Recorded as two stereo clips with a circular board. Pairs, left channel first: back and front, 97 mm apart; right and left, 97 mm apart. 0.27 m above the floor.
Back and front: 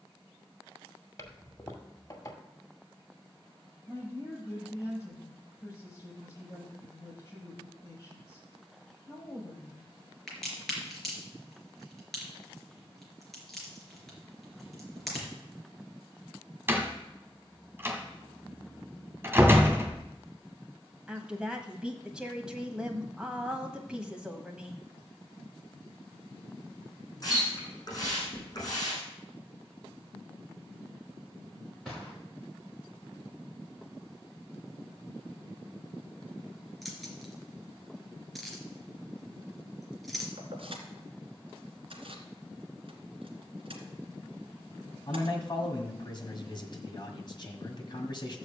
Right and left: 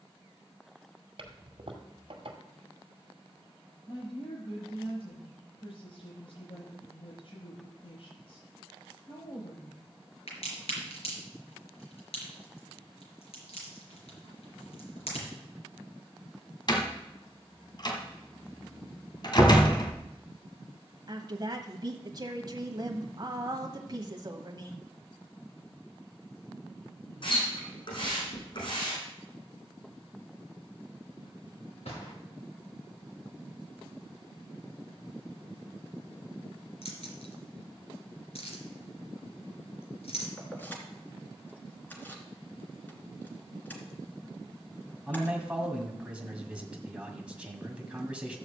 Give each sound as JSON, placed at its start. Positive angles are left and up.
{"t": 1.2, "sound": "a toilet flushing", "azimuth_deg": 125, "distance_m": 1.9}
{"t": 3.9, "sound": "a woman speaking", "azimuth_deg": -120, "distance_m": 8.0}
{"t": 10.3, "sound": "a crack", "azimuth_deg": -90, "distance_m": 4.0}
{"t": 16.7, "sound": "a door slam", "azimuth_deg": -60, "distance_m": 1.7}
{"t": 21.1, "sound": "a woman speaking", "azimuth_deg": 80, "distance_m": 1.2}
{"t": 27.2, "sound": "a splash", "azimuth_deg": -125, "distance_m": 6.0}
{"t": 31.9, "sound": "a gunshot", "azimuth_deg": -95, "distance_m": 6.5}
{"t": 36.8, "sound": "keys jangling", "azimuth_deg": -90, "distance_m": 2.5}
{"t": 40.4, "sound": "keys jangling", "azimuth_deg": -20, "distance_m": 2.5}
{"t": 45.1, "sound": "a man speaking", "azimuth_deg": 165, "distance_m": 1.7}